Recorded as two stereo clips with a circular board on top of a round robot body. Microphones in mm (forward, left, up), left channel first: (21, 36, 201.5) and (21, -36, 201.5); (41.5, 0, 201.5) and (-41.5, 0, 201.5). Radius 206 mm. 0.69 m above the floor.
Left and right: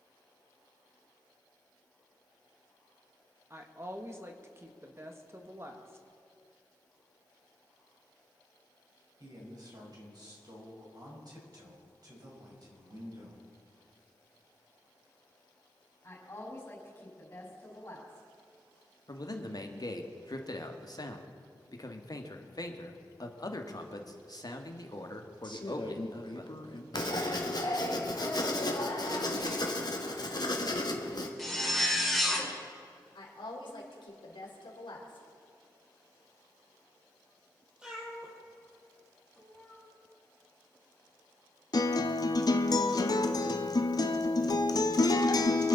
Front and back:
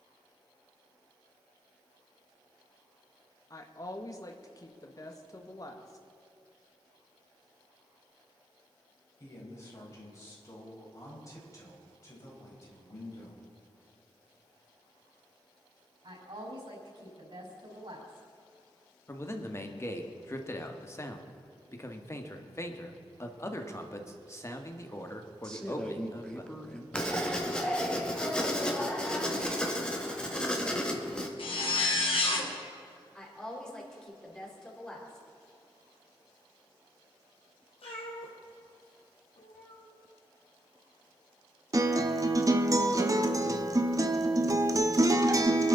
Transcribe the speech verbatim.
I always like to keep the best till the last. He and the sergeant stole on tiptoe to the lighted window. I always like to keep the best till the last. From within the main gate drifted out the sound, becoming fainter and fainter, of other trumpets sounding the order for the opening of paper and I always like to keep the best till the last.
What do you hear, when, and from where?
3.5 s a woman speaking: 40° right, 1.6 m
9.2 s a man speaking: 55° right, 5 m
16.0 s a woman speaking: 150° left, 5.5 m
19.1 s a man speaking: 55° left, 1.9 m
25.4 s a man speaking: 80° left, 2 m
26.9 s writing: 80° left, 2 m
31.4 s a zipper: straight ahead, 3 m
33.1 s a woman speaking: 80° left, 3.5 m
37.8 s a cat meowing: 10° right, 3 m
41.7 s a guitar: 125° left, 0.9 m